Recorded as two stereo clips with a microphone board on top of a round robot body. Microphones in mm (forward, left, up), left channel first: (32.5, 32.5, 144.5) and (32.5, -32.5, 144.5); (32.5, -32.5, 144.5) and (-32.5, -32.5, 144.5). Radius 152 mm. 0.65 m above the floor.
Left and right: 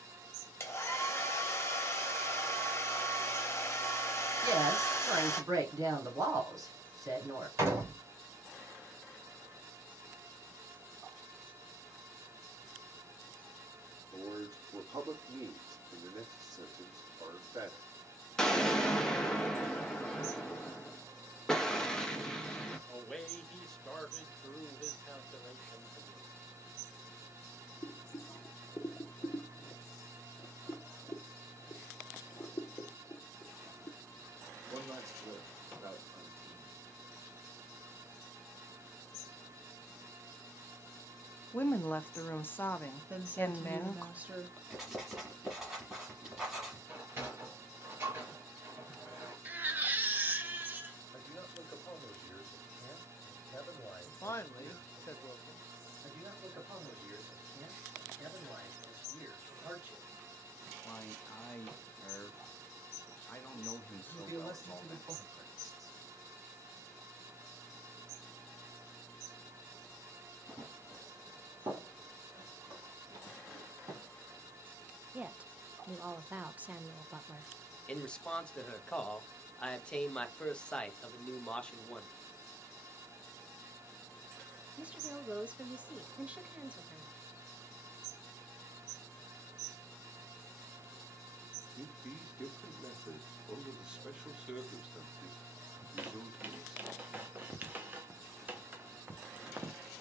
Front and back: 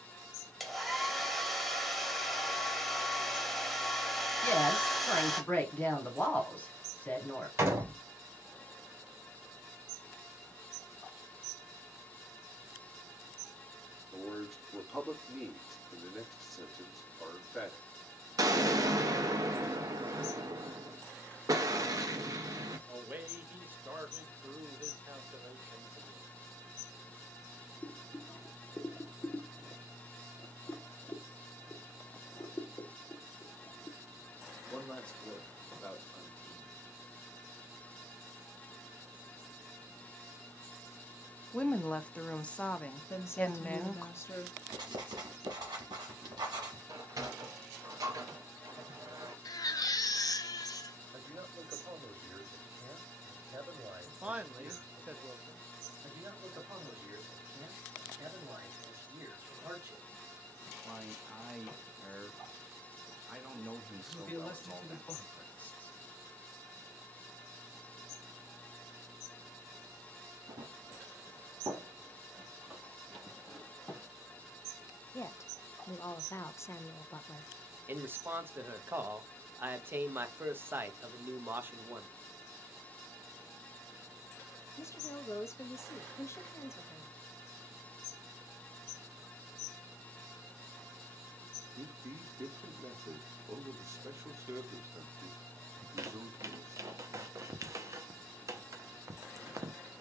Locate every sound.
0.6 s a hair dryer: 85° left, 1.3 m
4.4 s a woman speaking: 65° right, 2.5 m
7.6 s a door slam: 130° right, 2.5 m
14.1 s a man speaking: 85° right, 1.8 m
18.4 s an explosion: 170° left, 1.1 m
22.9 s a man speaking: 165° left, 0.9 m
27.8 s boiling: 45° left, 0.8 m
34.7 s a man speaking: 70° right, 2.0 m
41.5 s a woman speaking: 55° left, 0.7 m
43.1 s a woman speaking: 30° right, 1.2 m
44.7 s writing: 175° right, 1.3 m
46.9 s a sliding door: 145° right, 1.2 m
49.5 s a baby crying: 25° right, 0.7 m
51.1 s a man speaking: 150° left, 1.8 m
54.1 s a man speaking: 115° left, 0.6 m
56.0 s a man speaking: 130° right, 2.0 m
60.8 s a man speaking: 95° left, 0.9 m
64.1 s a man speaking: 65° right, 2.5 m
70.5 s running footsteps: 165° right, 1.4 m; by 74.1 s 70° right, 1.4 m
75.1 s a woman speaking: 30° right, 0.7 m
77.9 s a man speaking: 155° left, 0.8 m
84.8 s a woman speaking: 25° right, 1.0 m
91.8 s a man speaking: 160° right, 1.4 m
95.8 s a squeak: 145° right, 0.9 m